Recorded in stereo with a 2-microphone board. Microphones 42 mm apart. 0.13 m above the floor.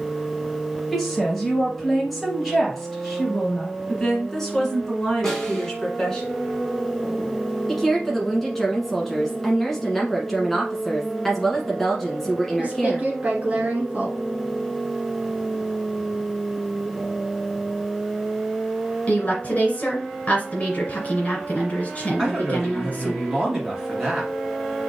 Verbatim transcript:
He says you are playing some jest, Shyvulna. But then this wasn't the line of Peter's profession. He cared for the wounded German soldiers and nursed a number of German officers, as well as the Belgians who were in her care. Disfigured by glaring fault. Any luck today, sir? Asked the Major, tucking a napkin under his chin and beginning on the soup. I don't know if you'll be long enough for that.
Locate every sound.
0.9 s a woman speaking: centre (ahead or behind), 2 m
3.9 s a woman speaking: 10° left (ahead or behind), 1.8 m
5.2 s a snare drum: 10° left (ahead or behind), 1.7 m
7.7 s a woman speaking: 5° left (ahead or behind), 1.0 m
12.6 s a woman speaking: 35° right (ahead or behind), 1.8 m
19.1 s a woman speaking: 35° left (ahead or behind), 2 m
22.2 s a man speaking: 10° right (ahead or behind), 2 m